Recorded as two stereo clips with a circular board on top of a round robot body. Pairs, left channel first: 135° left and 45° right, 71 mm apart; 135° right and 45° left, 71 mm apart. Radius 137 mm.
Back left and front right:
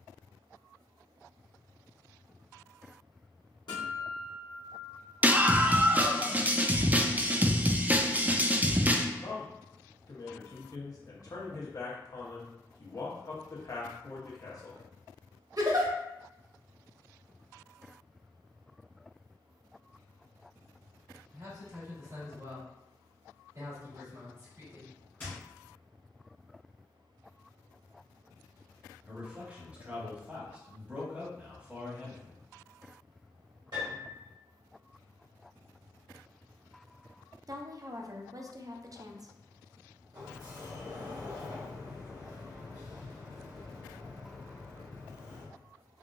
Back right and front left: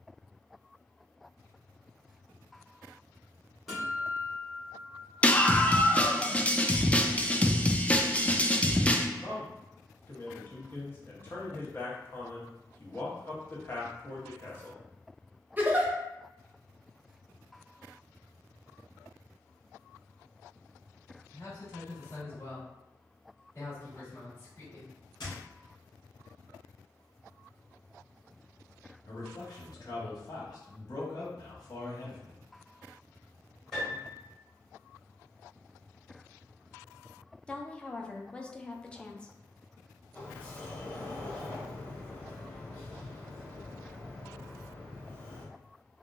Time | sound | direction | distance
3.7 | a guitar | 135° left | 0.9 m
5.2 | a scream | 85° right | 0.6 m
9.2 | a man speaking | 165° left | 1.1 m
15.6 | a giggle | 20° right | 0.8 m
21.3 | a man speaking | 85° right | 1.9 m
25.2 | a squeak | 155° right | 0.7 m
29.1 | a man speaking | 115° right | 1.3 m
33.7 | a piano | 50° right | 1.7 m
37.5 | a woman speaking | 60° right | 0.5 m
40.1 | a sliding door | 70° right | 1.1 m